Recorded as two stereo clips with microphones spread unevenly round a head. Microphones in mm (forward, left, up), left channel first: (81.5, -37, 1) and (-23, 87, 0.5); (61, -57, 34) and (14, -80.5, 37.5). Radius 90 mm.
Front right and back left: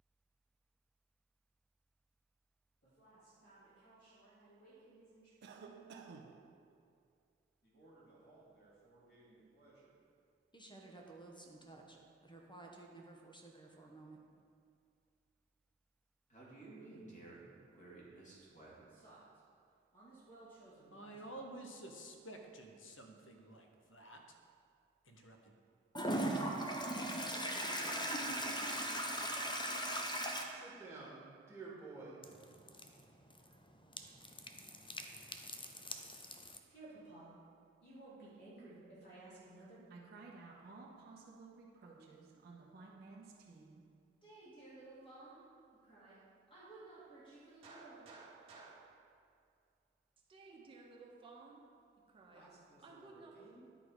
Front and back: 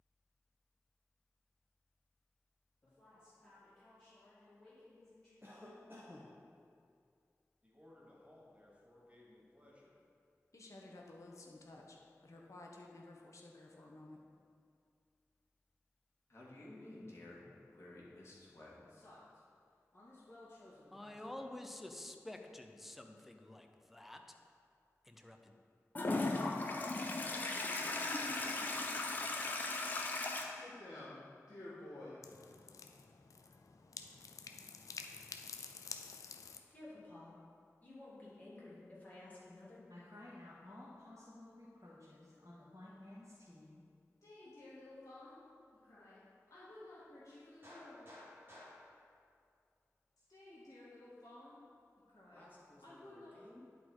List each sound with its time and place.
2.8 s a woman speaking: 35° right, 2.5 m; by 5.3 s 30° right, 6.5 m
5.4 s a cough: 130° left, 0.9 m
7.6 s a man speaking: 90° right, 2 m
10.5 s a woman speaking: 10° left, 1.0 m
16.3 s a man speaking: 5° right, 2.5 m
18.9 s a man speaking: 15° right, 2.5 m
20.9 s a man speaking: 70° right, 0.7 m
25.9 s a toilet flushing: 5° right, 0.6 m
30.5 s a man speaking: 55° left, 1.6 m
32.2 s dripping: 15° left, 0.5 m
36.7 s a woman speaking: 35° right, 3 m
39.9 s a woman speaking: 155° left, 1.1 m
44.2 s a woman speaking: 10° left, 1.9 m
47.6 s a gunshot: 170° left, 1.5 m
50.2 s a woman speaking: 75° left, 1.3 m
52.3 s a man speaking: 30° right, 2.5 m